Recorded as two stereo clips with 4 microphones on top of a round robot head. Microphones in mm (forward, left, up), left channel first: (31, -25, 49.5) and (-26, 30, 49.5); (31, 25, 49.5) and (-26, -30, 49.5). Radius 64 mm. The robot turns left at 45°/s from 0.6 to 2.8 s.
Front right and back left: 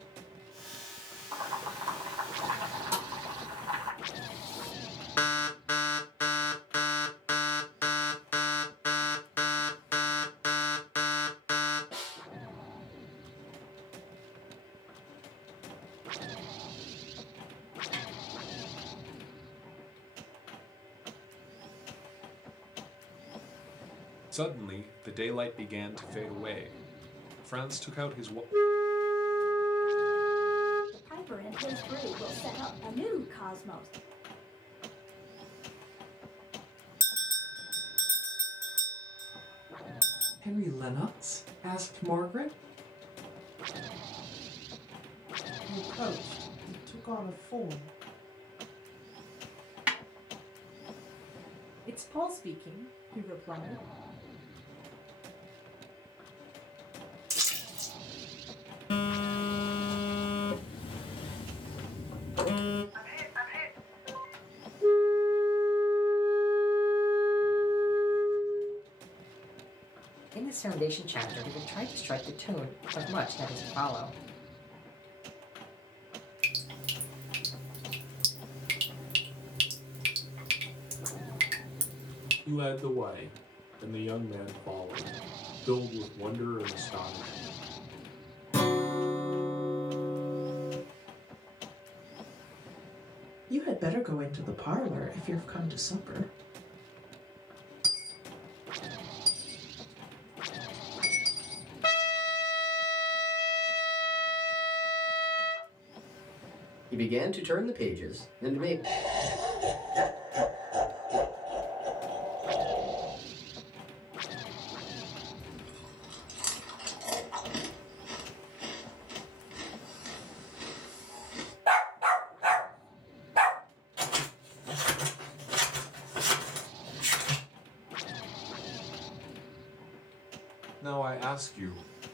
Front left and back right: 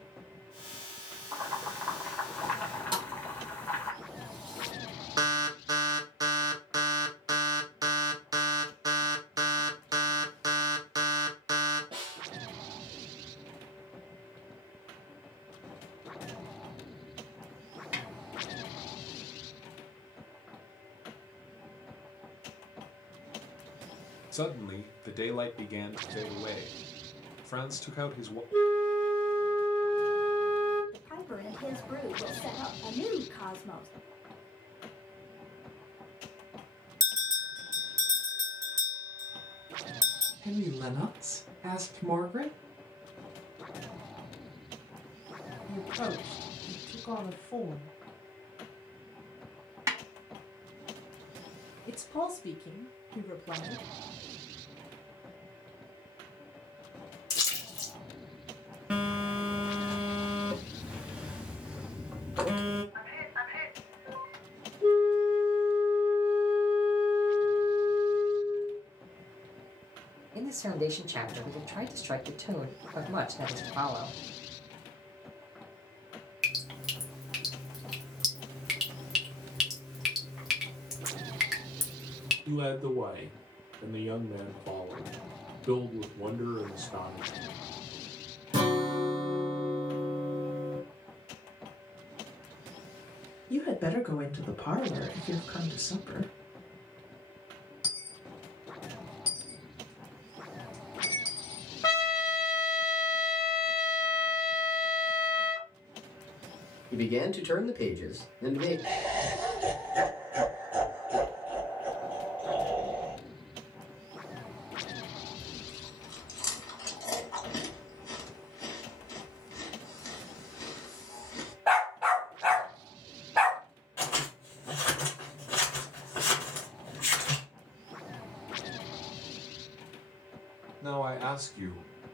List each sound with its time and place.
1.3 s boiling: straight behind, 0.9 m; by 3.9 s 115° left, 0.9 m
2.9 s a thud: 165° right, 1.2 m
5.2 s an alarm: 110° right, 0.7 m
11.9 s a snare drum: 130° right, 1.3 m
17.9 s a snare drum: 160° left, 1.4 m
24.3 s a man speaking: 50° left, 0.5 m
28.5 s a flute: 105° left, 1.2 m
30.9 s a woman speaking: 5° left, 0.7 m
37.0 s a bell: 170° right, 1.8 m
40.4 s a woman speaking: straight behind, 0.8 m
45.7 s a woman speaking: 25° right, 1.0 m
49.9 s a snare drum: 160° right, 1.2 m
51.9 s a woman speaking: 70° left, 0.6 m
57.3 s a splash: 80° left, 1.0 m
58.9 s a phone buzzing: 60° right, 0.5 m
62.9 s a man speaking: 160° right, 1.6 m
64.8 s a flute: 165° right, 0.9 m
70.3 s a man speaking: 105° right, 0.7 m
76.4 s dripping: 135° left, 0.7 m
82.5 s a man speaking: 175° right, 1.7 m
88.5 s a guitar: 110° right, 0.7 m
93.5 s a woman speaking: 105° left, 0.8 m
97.8 s a dropped coin: 85° left, 1.1 m
101.8 s a trumpet: 5° right, 0.7 m
106.9 s a man speaking: 80° left, 1.2 m
108.8 s laughter: 155° left, 1.1 m
115.4 s chewing: 65° left, 1.4 m
121.7 s a dog barking: 145° left, 1.0 m
124.0 s scissors: 105° left, 1.0 m
130.8 s a man speaking: 140° right, 1.4 m